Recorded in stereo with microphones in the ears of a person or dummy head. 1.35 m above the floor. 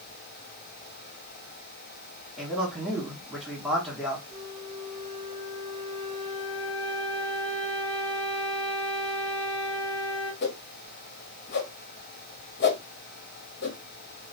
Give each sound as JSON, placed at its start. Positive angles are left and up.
{"t": 2.4, "sound": "a man speaking", "side_deg": 0, "distance_m": 1.3}
{"t": 4.3, "sound": "a flute", "side_deg": -5, "distance_m": 1.6}
{"t": 10.4, "sound": "a whoosh", "side_deg": 55, "distance_m": 1.0}